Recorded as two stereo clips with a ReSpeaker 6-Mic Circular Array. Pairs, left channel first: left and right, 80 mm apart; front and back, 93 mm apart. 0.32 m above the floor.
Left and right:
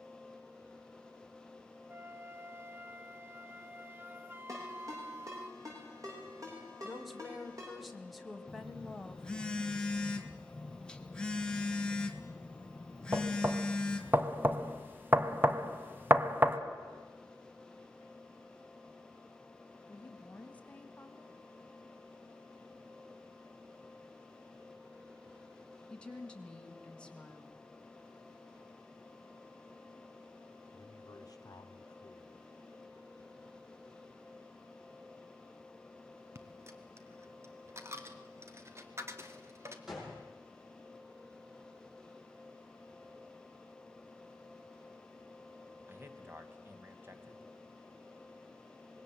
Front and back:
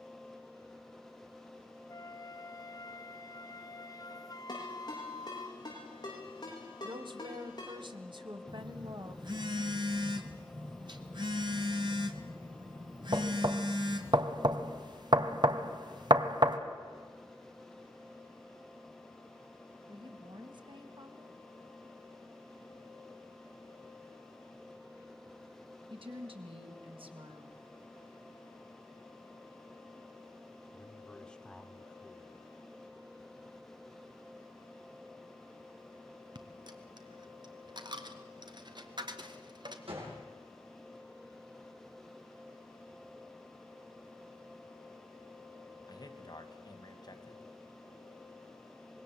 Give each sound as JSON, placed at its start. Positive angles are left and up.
{"t": 1.9, "sound": "a flute", "azimuth_deg": -35, "distance_m": 1.1}
{"t": 4.5, "sound": "a ringtone", "azimuth_deg": -45, "distance_m": 9.0}
{"t": 6.8, "sound": "a woman speaking", "azimuth_deg": 180, "distance_m": 1.9}
{"t": 8.5, "sound": "a phone buzzing", "azimuth_deg": 170, "distance_m": 1.9}
{"t": 13.1, "sound": "knocking", "azimuth_deg": -150, "distance_m": 1.5}
{"t": 19.9, "sound": "a woman speaking", "azimuth_deg": 160, "distance_m": 2.5}
{"t": 25.9, "sound": "a woman speaking", "azimuth_deg": 165, "distance_m": 3.5}
{"t": 30.7, "sound": "a man speaking", "azimuth_deg": 80, "distance_m": 1.3}
{"t": 36.4, "sound": "a dropped coin", "azimuth_deg": -145, "distance_m": 1.9}
{"t": 39.9, "sound": "a gunshot", "azimuth_deg": -175, "distance_m": 7.5}
{"t": 45.9, "sound": "a man speaking", "azimuth_deg": -35, "distance_m": 2.5}